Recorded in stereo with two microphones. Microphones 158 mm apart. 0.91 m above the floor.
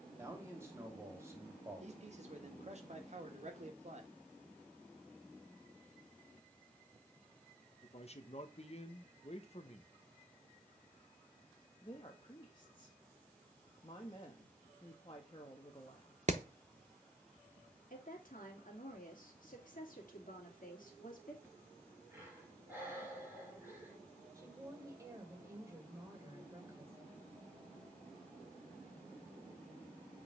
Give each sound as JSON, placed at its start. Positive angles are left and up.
{"t": 0.2, "sound": "a man speaking", "side_deg": -15, "distance_m": 2.0}
{"t": 1.8, "sound": "a man speaking", "side_deg": -45, "distance_m": 1.4}
{"t": 7.8, "sound": "a man speaking", "side_deg": 40, "distance_m": 0.9}
{"t": 11.8, "sound": "a woman speaking", "side_deg": 30, "distance_m": 1.2}
{"t": 16.3, "sound": "hammering", "side_deg": -50, "distance_m": 0.9}
{"t": 17.9, "sound": "a woman speaking", "side_deg": 60, "distance_m": 2.5}
{"t": 21.4, "sound": "breathing", "side_deg": -10, "distance_m": 4.5}
{"t": 24.4, "sound": "a woman speaking", "side_deg": -20, "distance_m": 3.5}